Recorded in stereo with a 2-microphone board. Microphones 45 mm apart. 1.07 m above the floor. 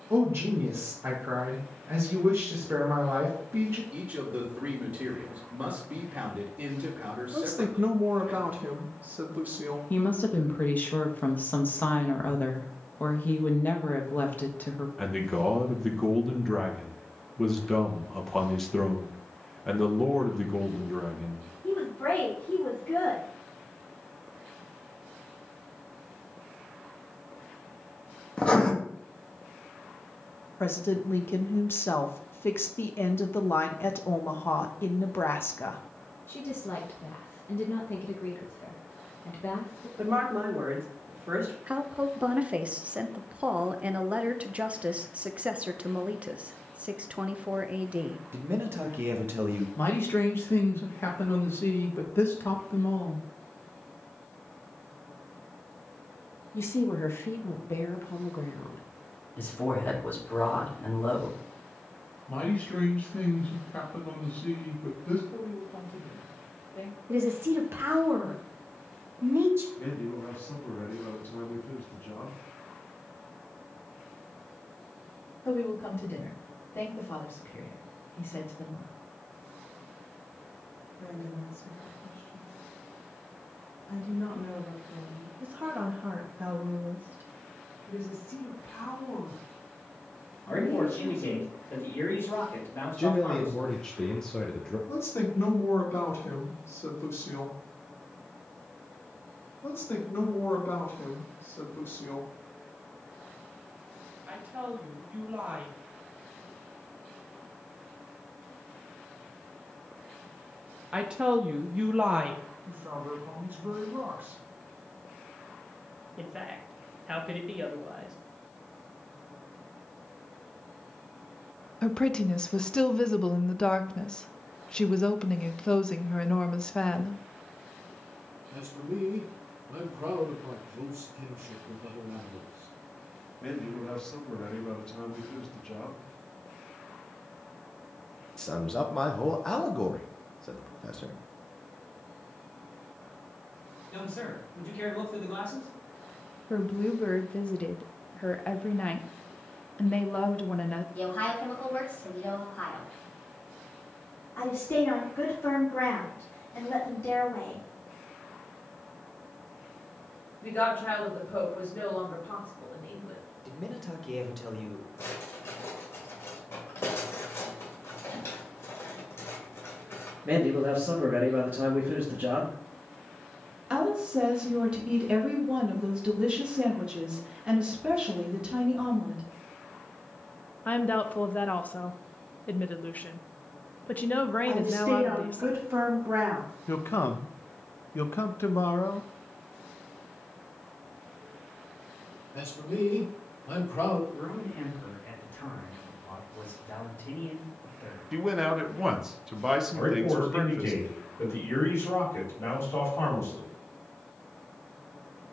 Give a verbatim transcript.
Oh, genius! I cried. As you wish to spare my life, Beecher. Each of the three materials must be pounded into powder Let's think separately. no more about him, said Lucille. He must have been pretty short from some sign or other, or he would never have left it to her. And the god of the golden dragon was dumb upon his throne, and the lord of the golden dragon. He was brave, he was good. President Lincoln himself fixed the end of the line at Omaha in Nebraska. She disliked Bath and did not think it agreed with her. And Bath... But mark my words, first... How Pope Boniface sent the Paul in a letter to Justus, successor to Mellitus, six twenty-four A D. Did Minnetonka ever tell you... Mighty strange things have happened on the sea, but this topped them all. You see where her feet were bare upon the ground. His forehead was broad and low. Mighty strange things have happened on the sea, but this will be confident. It is a seat of power. Nature. Andy will have supper ready by the time we finish the job. But we will come to dinner. Thank the Father Superior, he said to them. Brandon asked me a question. I do not know about Brandon. His heart on heart, thou rulest. It is a seat of power. Our reports indicate that the Erie's rocket bounced Jim off Jim Elliott mortgaged the inside of the drone. Let's think no more about him, said Lucille. Let's think no more about him, said Lucille. I tell you, you lie. I tell you, you lie. You found her upon these very rocks. In fact, how could it be otherwise? Her prettiness was still visible in the darkness. She was opening and closing her enormous fan. As for me, I'm proud of my close kinship with other animals. And you will have supper ready by the time we finish the job. Sums up my whole allegory, said the professor. Young sir, would you care to look through the glasses? Her bluebird visited her every night, and they loved one another. The Ohio Chemical Works, Toledo, Ohio. I have stayed on good firm ground and let them dare away. The godchild of the Pope was no longer possible in England. Did Minnetonka ever tell you... Mandy will have supper ready by the time we finish the job. Alice says you are to eat every one of those delicious sandwiches, and especially the tiny omelet. I'm doubtful of that also, admitted Lucian. But you know Vrain is now out of these. Stay on good firm ground. You'll come. You'll come tomorrow. As for me, I'm proud. The Roman emperor at the time was Valentinian the third. He went out at once to buy some Our things for breakfast. Indicate that the Erie's rocket bounced off harmlessly.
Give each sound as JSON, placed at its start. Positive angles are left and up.
{"t": 0.1, "sound": "a man speaking", "side_deg": -65, "distance_m": 1.6}
{"t": 3.9, "sound": "a man speaking", "side_deg": -40, "distance_m": 2.0}
{"t": 7.3, "sound": "a woman speaking", "side_deg": -45, "distance_m": 1.3}
{"t": 9.9, "sound": "a woman speaking", "side_deg": 45, "distance_m": 1.1}
{"t": 15.0, "sound": "a man speaking", "side_deg": 10, "distance_m": 1.0}
{"t": 21.6, "sound": "a woman speaking", "side_deg": 45, "distance_m": 3.5}
{"t": 28.4, "sound": "writing", "side_deg": 20, "distance_m": 1.3}
{"t": 30.6, "sound": "a woman speaking", "side_deg": 60, "distance_m": 0.8}
{"t": 36.3, "sound": "a woman speaking", "side_deg": 60, "distance_m": 1.3}
{"t": 40.0, "sound": "a woman speaking", "side_deg": -75, "distance_m": 2.5}
{"t": 41.7, "sound": "a woman speaking", "side_deg": -30, "distance_m": 0.6}
{"t": 48.3, "sound": "a man speaking", "side_deg": -60, "distance_m": 1.1}
{"t": 49.8, "sound": "a man speaking", "side_deg": 60, "distance_m": 1.3}
{"t": 56.5, "sound": "a woman speaking", "side_deg": 75, "distance_m": 0.9}
{"t": 59.4, "sound": "a man speaking", "side_deg": 50, "distance_m": 3.0}
{"t": 62.3, "sound": "a man speaking", "side_deg": 40, "distance_m": 1.7}
{"t": 65.3, "sound": "a woman speaking", "side_deg": 65, "distance_m": 3.5}
{"t": 67.1, "sound": "a woman speaking", "side_deg": -65, "distance_m": 1.5}
{"t": 69.8, "sound": "a man speaking", "side_deg": 60, "distance_m": 2.0}
{"t": 75.5, "sound": "a woman speaking", "side_deg": 60, "distance_m": 2.5}
{"t": 81.0, "sound": "a woman speaking", "side_deg": 85, "distance_m": 4.0}
{"t": 85.4, "sound": "a woman speaking", "side_deg": -45, "distance_m": 1.4}
{"t": 87.9, "sound": "a woman speaking", "side_deg": 75, "distance_m": 3.0}
{"t": 90.5, "sound": "a man speaking", "side_deg": 65, "distance_m": 4.0}
{"t": 93.0, "sound": "a man speaking", "side_deg": 15, "distance_m": 0.9}
{"t": 94.9, "sound": "a woman speaking", "side_deg": 85, "distance_m": 2.5}
{"t": 99.6, "sound": "a woman speaking", "side_deg": 65, "distance_m": 4.0}
{"t": 104.3, "sound": "a woman speaking", "side_deg": -40, "distance_m": 2.5}
{"t": 110.9, "sound": "a woman speaking", "side_deg": -20, "distance_m": 0.6}
{"t": 112.7, "sound": "a man speaking", "side_deg": -50, "distance_m": 1.6}
{"t": 116.2, "sound": "a man speaking", "side_deg": -15, "distance_m": 1.4}
{"t": 121.8, "sound": "a woman speaking", "side_deg": 15, "distance_m": 0.5}
{"t": 128.5, "sound": "a man speaking", "side_deg": -65, "distance_m": 1.2}
{"t": 133.4, "sound": "a man speaking", "side_deg": 20, "distance_m": 1.6}
{"t": 138.4, "sound": "a man speaking", "side_deg": 15, "distance_m": 0.7}
{"t": 143.9, "sound": "a man speaking", "side_deg": 50, "distance_m": 3.0}
{"t": 146.5, "sound": "a woman speaking", "side_deg": 30, "distance_m": 0.6}
{"t": 150.9, "sound": "a woman speaking", "side_deg": 40, "distance_m": 4.0}
{"t": 154.4, "sound": "a woman speaking", "side_deg": 75, "distance_m": 2.5}
{"t": 160.4, "sound": "a woman speaking", "side_deg": 40, "distance_m": 3.5}
{"t": 163.4, "sound": "a man speaking", "side_deg": 5, "distance_m": 1.4}
{"t": 165.0, "sound": "a drawer", "side_deg": 80, "distance_m": 2.5}
{"t": 170.2, "sound": "a man speaking", "side_deg": -45, "distance_m": 1.4}
{"t": 173.7, "sound": "a woman speaking", "side_deg": -25, "distance_m": 1.8}
{"t": 180.7, "sound": "a woman speaking", "side_deg": 35, "distance_m": 0.6}
{"t": 184.5, "sound": "a woman speaking", "side_deg": -75, "distance_m": 2.5}
{"t": 186.7, "sound": "a man speaking", "side_deg": 65, "distance_m": 0.7}
{"t": 192.3, "sound": "a man speaking", "side_deg": 75, "distance_m": 3.0}
{"t": 194.1, "sound": "a man speaking", "side_deg": 45, "distance_m": 3.5}
{"t": 198.1, "sound": "a man speaking", "side_deg": -10, "distance_m": 0.8}
{"t": 199.7, "sound": "a man speaking", "side_deg": 80, "distance_m": 3.0}